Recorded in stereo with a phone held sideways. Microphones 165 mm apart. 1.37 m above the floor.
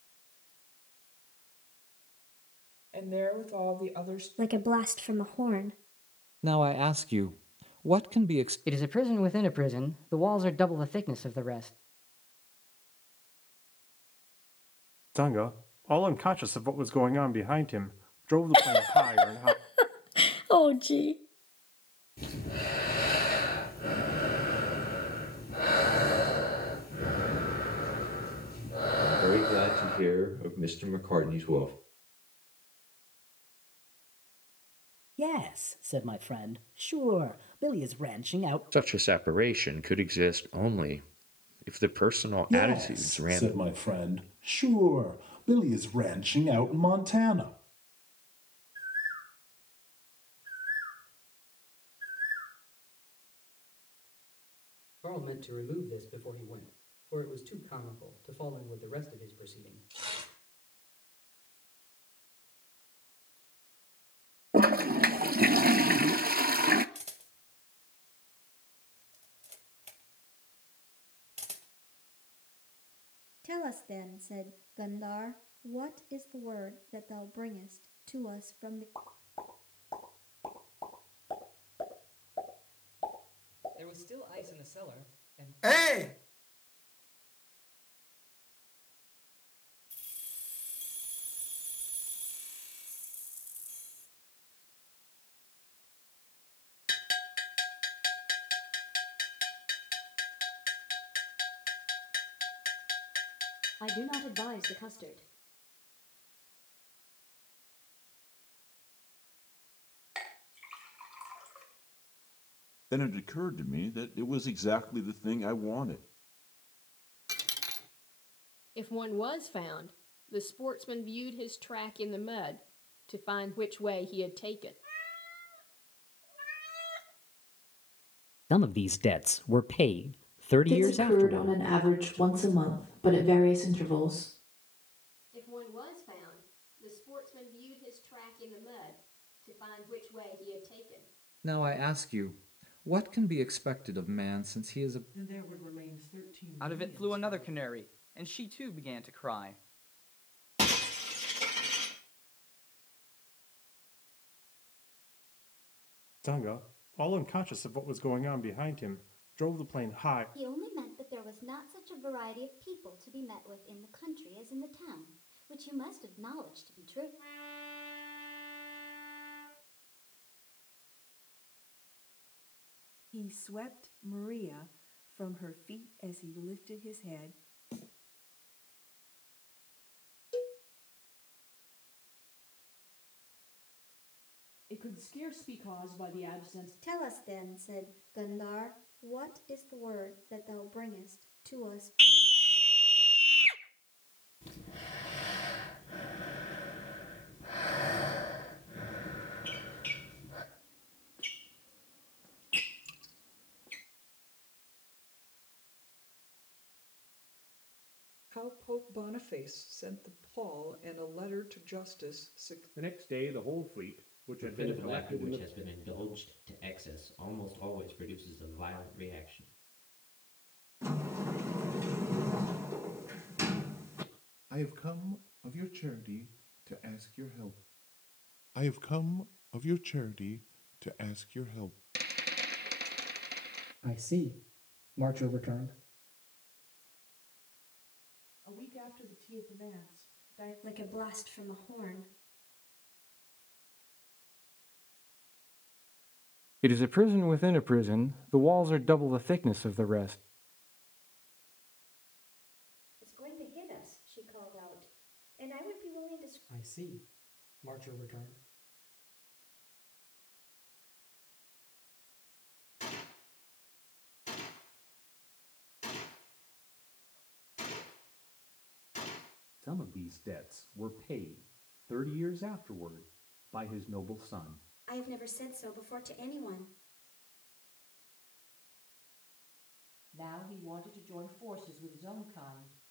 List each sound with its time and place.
2.9 s a woman speaking: 60° right (ahead or behind), 3.5 m; by 4.3 s 75° right (ahead or behind), 4 m
4.4 s a woman speaking: 55° right (ahead or behind), 1.0 m
6.4 s a man speaking: 40° right (ahead or behind), 0.5 m
8.7 s a man speaking: 5° left (ahead or behind), 0.8 m
15.2 s a man speaking: 10° right (ahead or behind), 0.9 m
18.5 s a giggle: 35° left (ahead or behind), 0.5 m
22.2 s breathing: 75° left (ahead or behind), 6 m
29.0 s a man speaking: 65° right (ahead or behind), 4 m
35.2 s a man speaking: 50° right (ahead or behind), 0.8 m
38.7 s a man speaking: 65° right (ahead or behind), 0.7 m
42.5 s a man speaking: 50° right (ahead or behind), 2.5 m
48.8 s a bird: 25° right (ahead or behind), 4.5 m
55.0 s a man speaking: 50° left (ahead or behind), 5 m
59.9 s tearing paper: 35° right (ahead or behind), 3 m
64.5 s a toilet flushing: 65° right (ahead or behind), 0.7 m
67.0 s a camera shutter: 40° right (ahead or behind), 2 m
73.4 s a woman speaking: 60° right (ahead or behind), 1.6 m
79.0 s a pop: 30° left (ahead or behind), 4.5 m
83.8 s a man speaking: 65° right (ahead or behind), 3.5 m
85.6 s a shout: 5° left (ahead or behind), 0.9 m
89.9 s keys jangling: 45° left (ahead or behind), 3.5 m
96.9 s a bell: 60° left (ahead or behind), 1.5 m
103.8 s a woman speaking: 30° left (ahead or behind), 2 m
110.2 s a clink: 5° right (ahead or behind), 7.5 m
112.9 s a man speaking: 20° left (ahead or behind), 1.0 m
117.3 s a dropped coin: 20° right (ahead or behind), 1.0 m
118.8 s a woman speaking: 35° left (ahead or behind), 1.0 m
124.8 s a cat meowing: 65° right (ahead or behind), 2 m
128.5 s a man speaking: 40° left (ahead or behind), 0.5 m
130.7 s a woman speaking: 45° left (ahead or behind), 3.5 m
135.3 s a woman speaking: 25° left (ahead or behind), 10 m
141.4 s a man speaking: 75° right (ahead or behind), 1.0 m
145.1 s a woman speaking: 60° left (ahead or behind), 6.5 m
146.6 s a man speaking: 10° left (ahead or behind), 0.8 m
150.6 s breaking glass: 45° right (ahead or behind), 3.5 m
156.2 s a man speaking: 55° left (ahead or behind), 1.0 m
160.3 s a woman speaking: 25° right (ahead or behind), 3 m
167.2 s a trumpet: 30° left (ahead or behind), 9.5 m
173.1 s a woman speaking: 10° left (ahead or behind), 1.8 m
177.7 s a snare drum: 45° left (ahead or behind), 6 m
180.3 s a cowbell: 30° left (ahead or behind), 1.2 m
184.7 s a woman speaking: 45° left (ahead or behind), 2.5 m
186.8 s a woman speaking: 60° left (ahead or behind), 3 m
192.0 s a scream: 40° right (ahead or behind), 0.8 m
194.4 s breathing: 45° left (ahead or behind), 3.5 m
199.4 s a squeak: 10° left (ahead or behind), 1.1 m
202.8 s dripping: 60° right (ahead or behind), 4.5 m
208.3 s a woman speaking: 60° right (ahead or behind), 2.5 m
212.8 s a man speaking: 65° right (ahead or behind), 1.0 m
214.4 s a man speaking: 55° left (ahead or behind), 7 m
220.8 s a sliding door: 15° right (ahead or behind), 1.1 m
224.5 s a man speaking: 70° right (ahead or behind), 1.6 m
228.6 s a man speaking: 50° left (ahead or behind), 0.6 m
231.9 s a rattle: 75° right (ahead or behind), 1.2 m
233.8 s a man speaking: 80° right, 2 m
238.4 s a woman speaking: 85° left, 6 m
240.6 s a woman speaking: 80° left, 6 m
246.6 s a man speaking: 10° right (ahead or behind), 0.6 m
253.0 s a woman speaking: 55° right (ahead or behind), 5 m
256.5 s a man speaking: 55° left (ahead or behind), 5 m
262.8 s a gunshot: 50° left (ahead or behind), 3.5 m
269.6 s a man speaking: 25° right (ahead or behind), 1.4 m
274.9 s a woman speaking: 75° left (ahead or behind), 4.5 m
280.1 s a woman speaking: 15° right (ahead or behind), 7 m